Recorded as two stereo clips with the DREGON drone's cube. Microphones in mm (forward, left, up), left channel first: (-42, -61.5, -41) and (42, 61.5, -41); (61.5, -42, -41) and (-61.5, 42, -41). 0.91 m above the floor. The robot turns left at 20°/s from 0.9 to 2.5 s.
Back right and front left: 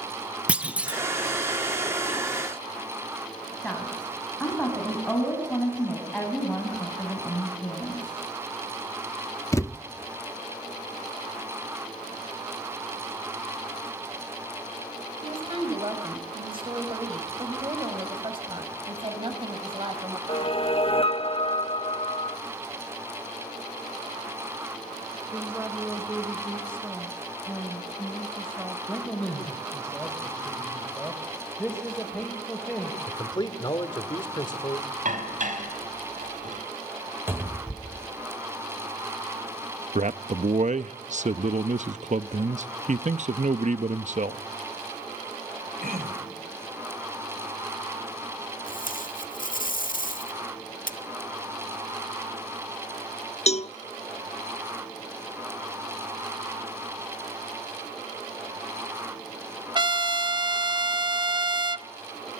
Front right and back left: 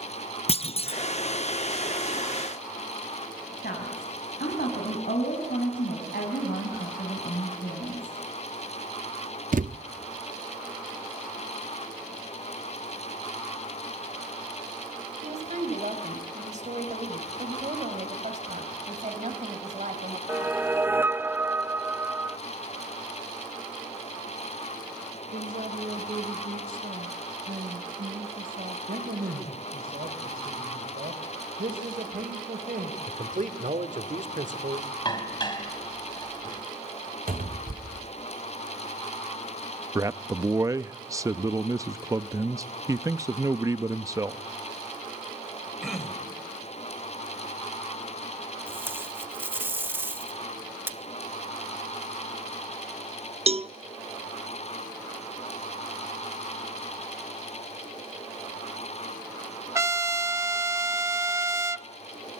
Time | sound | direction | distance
0.5 | a clunk | 25° right | 0.8 m
3.6 | a woman speaking | 45° right | 6.5 m
9.5 | a thud | 165° left | 0.6 m
15.2 | a woman speaking | 110° left | 5.5 m
20.3 | a whoosh | 145° right | 0.5 m
25.3 | a woman speaking | 130° left | 3.5 m
28.9 | a man speaking | 150° left | 4 m
33.1 | a man speaking | 175° left | 2.5 m
35.0 | dishes clattering | 25° left | 3.5 m
37.3 | a cupboard door | 130° left | 2 m
40.0 | a man speaking | 80° left | 0.7 m
45.8 | throat clearing | 60° left | 2.5 m
48.7 | tape being pulled | 140° right | 1.4 m
53.5 | a cowbell | 165° right | 0.8 m
59.8 | a trumpet | 85° left | 0.6 m